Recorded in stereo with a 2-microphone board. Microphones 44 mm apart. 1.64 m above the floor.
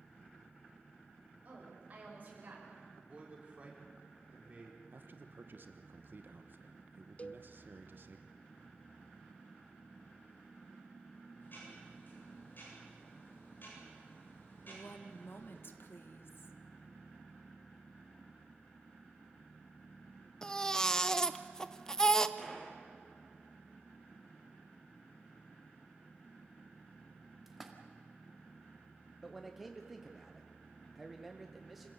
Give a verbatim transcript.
Oh, I almost forgot. Boy looked frightened and made... After the purchase of a complete outfit, it will be necessary to say... One moment, please. But when I came to think about it, I remembered that Missus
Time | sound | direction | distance
1.4 | a woman speaking | 35° right (ahead or behind) | 8 m
3.0 | a man speaking | 30° right (ahead or behind) | 4.5 m
4.9 | a man speaking | 55° right (ahead or behind) | 1.3 m
7.2 | a cowbell | 35° left (ahead or behind) | 0.6 m
11.4 | ticking | 50° left (ahead or behind) | 8 m
14.7 | a woman speaking | 70° left (ahead or behind) | 1.9 m
20.4 | a baby crying | 15° left (ahead or behind) | 0.7 m
22.4 | a gunshot | centre (ahead or behind) | 6.5 m
27.5 | a splash | 5° right (ahead or behind) | 2.0 m
29.2 | a man speaking | centre (ahead or behind) | 1.0 m